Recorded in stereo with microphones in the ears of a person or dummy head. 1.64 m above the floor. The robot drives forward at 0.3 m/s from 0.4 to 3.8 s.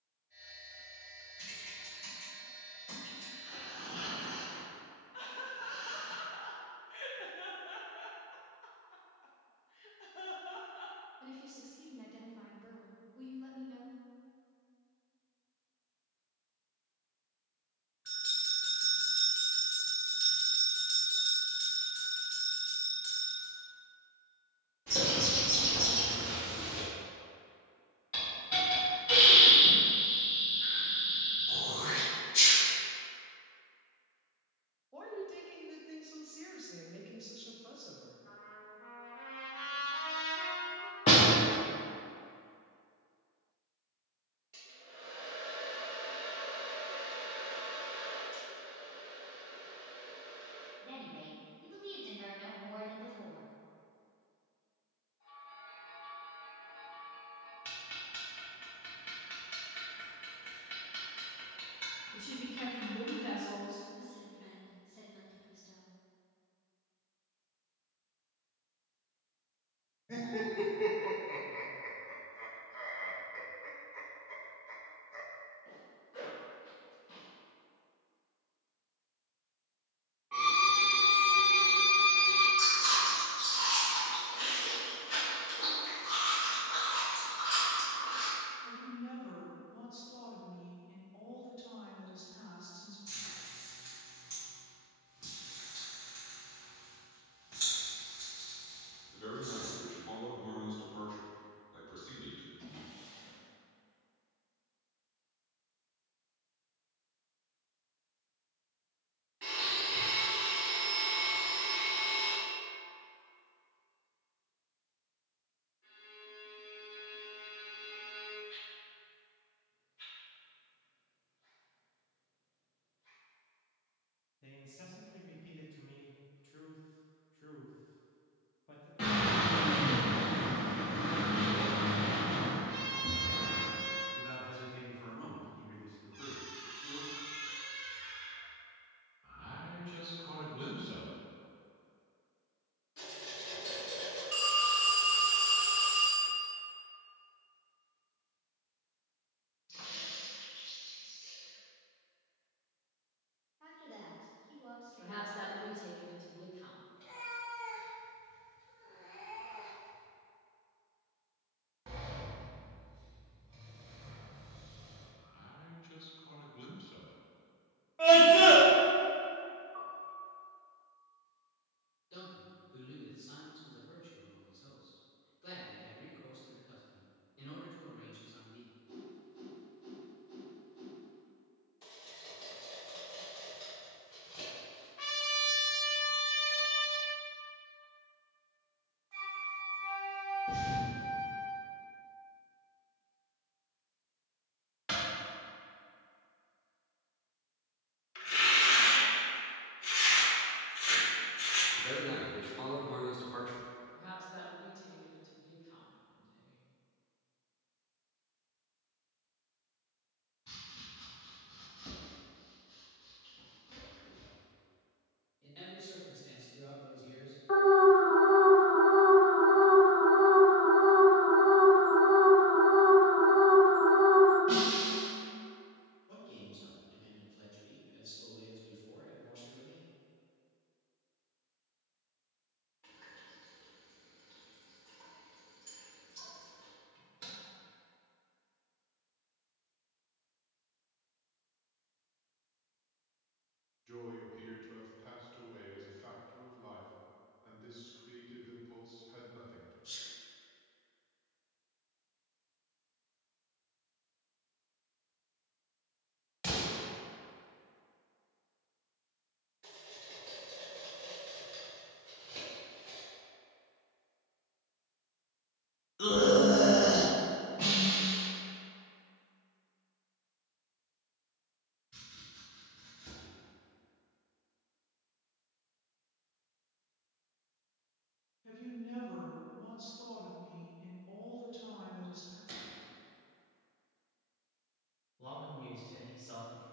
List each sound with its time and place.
1.4 s typing on a keyboard: 55° left (ahead or behind), 1.7 m; by 3.2 s 45° left (ahead or behind), 2 m
3.3 s tearing paper: 10° left (ahead or behind), 0.9 m; by 6.1 s 15° left (ahead or behind), 0.9 m
5.1 s laughter: 30° left (ahead or behind), 0.5 m
11.2 s a woman speaking: centre (ahead or behind), 0.8 m
18.1 s a bell: 10° left (ahead or behind), 0.9 m
24.9 s a bird: 10° left (ahead or behind), 1.3 m
28.1 s a hiss: 40° left (ahead or behind), 1.8 m
31.5 s throat clearing: 65° left (ahead or behind), 1.0 m
34.9 s a woman speaking: 5° right (ahead or behind), 0.6 m
38.2 s a trumpet: 70° left (ahead or behind), 1.6 m
41.1 s a door slam: 30° left (ahead or behind), 0.6 m
44.5 s a hair dryer: 15° right (ahead or behind), 1.0 m
50.8 s a woman speaking: 25° right (ahead or behind), 0.9 m
55.2 s a bell: 70° left (ahead or behind), 2.0 m
57.6 s ticking: 5° left (ahead or behind), 0.5 m
62.1 s a woman speaking: 40° left (ahead or behind), 0.7 m
63.9 s a woman speaking: 45° left (ahead or behind), 0.8 m
70.1 s laughter: 10° left (ahead or behind), 0.6 m
75.7 s a zipper: 45° left (ahead or behind), 1.9 m
80.3 s a violin: 5° right (ahead or behind), 0.6 m
82.6 s chewing: 60° left (ahead or behind), 1.5 m
88.6 s a woman speaking: 65° left (ahead or behind), 1.0 m
93.1 s frying: 15° left (ahead or behind), 1.3 m
99.1 s a man speaking: 70° left (ahead or behind), 1.9 m
102.6 s a drawer: 40° left (ahead or behind), 1.0 m
109.4 s a blender: 10° right (ahead or behind), 1.1 m
115.8 s a violin: 70° left (ahead or behind), 1.6 m
118.5 s a whoosh: 40° left (ahead or behind), 1.5 m
124.4 s a man speaking: 35° left (ahead or behind), 0.6 m
129.0 s a drill: 35° left (ahead or behind), 0.7 m
132.7 s a trumpet: 30° right (ahead or behind), 1.3 m
134.1 s a man speaking: 75° left (ahead or behind), 1.1 m
136.1 s a squeak: centre (ahead or behind), 0.5 m
139.2 s a man speaking: 10° right (ahead or behind), 1.1 m
143.0 s cutlery clinking: 55° left (ahead or behind), 1.4 m
144.3 s a phone ringing: 5° right (ahead or behind), 0.6 m
149.7 s a crack: 45° left (ahead or behind), 1.0 m
153.6 s a woman speaking: 5° left (ahead or behind), 1.1 m
155.0 s a woman speaking: 60° left (ahead or behind), 1.3 m
157.0 s a cat meowing: 45° left (ahead or behind), 1.9 m
161.9 s a sliding door: 30° right (ahead or behind), 0.6 m
165.2 s a man speaking: 70° left (ahead or behind), 0.7 m
168.0 s a scream: centre (ahead or behind), 0.7 m
169.7 s a piano: 10° right (ahead or behind), 1.1 m
172.1 s a man speaking: 85° left, 1.9 m
178.9 s a whoosh: 25° left (ahead or behind), 1.6 m
181.8 s cutlery clinking: 25° left (ahead or behind), 0.7 m
185.0 s a trumpet: 55° left (ahead or behind), 0.6 m
189.1 s a flute: 20° right (ahead or behind), 0.6 m
190.5 s a thud: 20° left (ahead or behind), 1.1 m
194.9 s a clap: 5° left (ahead or behind), 0.7 m
198.2 s tearing paper: 80° left, 0.7 m
201.8 s a man speaking: 5° left (ahead or behind), 0.5 m
203.9 s a woman speaking: 70° left (ahead or behind), 1.0 m
210.5 s chopping: 20° left (ahead or behind), 0.6 m
215.4 s a man speaking: centre (ahead or behind), 1.1 m
217.5 s an alarm: 60° left (ahead or behind), 0.8 m
224.5 s a snare drum: centre (ahead or behind), 1.3 m
226.1 s a man speaking: 85° left, 1.9 m
232.8 s a running tap: 10° left (ahead or behind), 1.5 m
236.9 s a microwave: 50° right (ahead or behind), 0.6 m
243.9 s a man speaking: centre (ahead or behind), 0.9 m
249.8 s a sneeze: 60° left (ahead or behind), 1.0 m
256.4 s an explosion: 10° left (ahead or behind), 0.9 m
259.6 s cutlery clinking: 20° right (ahead or behind), 0.8 m
266.0 s a scream: 60° left (ahead or behind), 0.8 m
267.6 s a snare drum: 10° left (ahead or behind), 1.2 m
271.9 s chopping: 5° left (ahead or behind), 1.5 m
278.4 s a woman speaking: 60° left (ahead or behind), 2.0 m
282.5 s a gunshot: 50° right (ahead or behind), 0.7 m
285.2 s a man speaking: 75° left (ahead or behind), 1.3 m